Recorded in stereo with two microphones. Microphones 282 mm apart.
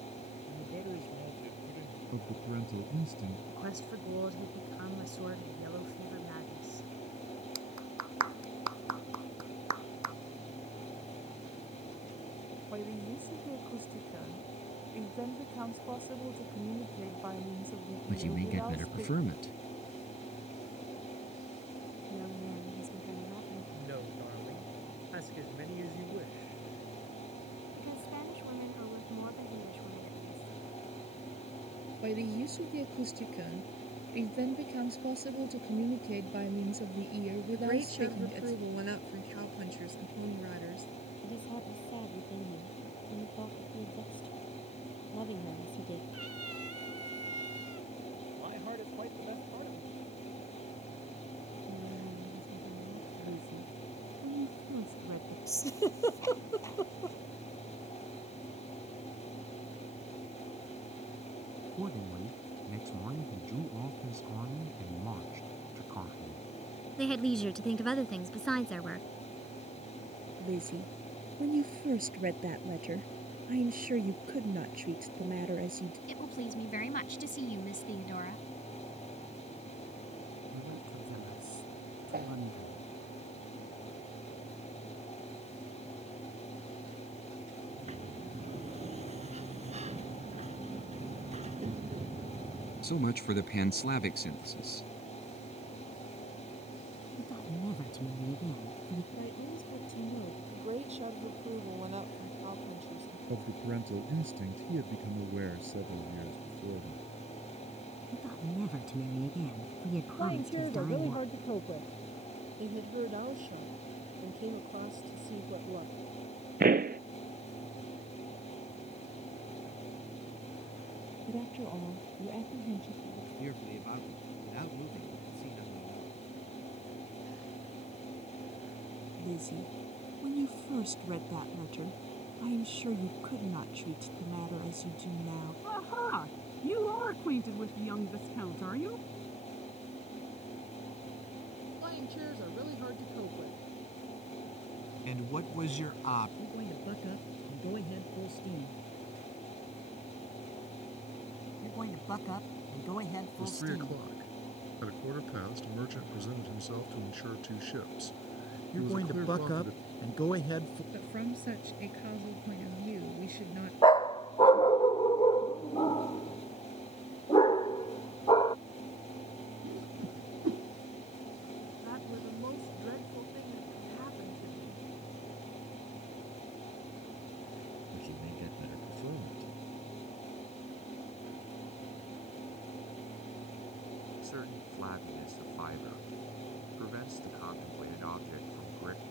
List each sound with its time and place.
0.5 s a man speaking: 20° right (ahead or behind); by 2.0 s 45° right (ahead or behind)
2.1 s a man speaking: 35° right (ahead or behind)
3.5 s a woman speaking: 55° right (ahead or behind)
7.5 s a clap: 80° right
12.7 s a woman speaking: 5° right (ahead or behind)
18.1 s a man speaking: 35° left (ahead or behind)
22.1 s a woman speaking: 10° right (ahead or behind)
23.7 s a woman speaking: 40° right (ahead or behind)
27.8 s a woman speaking: 85° right
32.0 s a woman speaking: 35° right (ahead or behind)
37.5 s a woman speaking: 55° right (ahead or behind)
41.2 s a woman speaking: 15° left (ahead or behind)
46.1 s a cat meowing: 55° right (ahead or behind)
48.4 s a man speaking: 25° right (ahead or behind)
51.7 s a woman speaking: 45° right (ahead or behind)
53.2 s a woman speaking: 80° right
55.5 s a giggle: 10° left (ahead or behind)
61.7 s a man speaking: 10° right (ahead or behind)
67.0 s a woman speaking: centre (ahead or behind)
70.4 s a woman speaking: 30° right (ahead or behind)
76.1 s a woman speaking: 30° left (ahead or behind)
80.5 s a man speaking: 85° right
82.1 s a whoosh: 30° right (ahead or behind)
87.7 s a sliding door: 25° right (ahead or behind)
92.8 s a man speaking: 35° left (ahead or behind)
97.2 s a woman speaking: 15° left (ahead or behind)
99.1 s a woman speaking: 45° left (ahead or behind)
100.5 s a woman speaking: 25° right (ahead or behind)
103.3 s a man speaking: 45° right (ahead or behind)
108.1 s a woman speaking: centre (ahead or behind)
110.2 s a woman speaking: 20° left (ahead or behind)
112.6 s a woman speaking: 25° right (ahead or behind)
116.6 s a pop: 35° right (ahead or behind)
121.3 s a woman speaking: centre (ahead or behind)
123.0 s a man speaking: 30° left (ahead or behind)
129.2 s a woman speaking: 20° right (ahead or behind)
135.6 s a woman speaking: 10° left (ahead or behind)
141.8 s a woman speaking: 55° right (ahead or behind)
145.1 s a man speaking: 25° left (ahead or behind)
146.4 s a man speaking: 35° left (ahead or behind)
151.6 s a man speaking: 15° left (ahead or behind)
153.4 s a man speaking: 55° right (ahead or behind)
158.7 s a man speaking: 15° left (ahead or behind)
160.9 s a woman speaking: 30° right (ahead or behind)
163.8 s a dog barking: 15° left (ahead or behind)
169.6 s a whoosh: 55° right (ahead or behind)
171.8 s a woman speaking: 55° right (ahead or behind)
177.9 s a man speaking: 65° right (ahead or behind)
184.2 s a man speaking: 75° right (ahead or behind)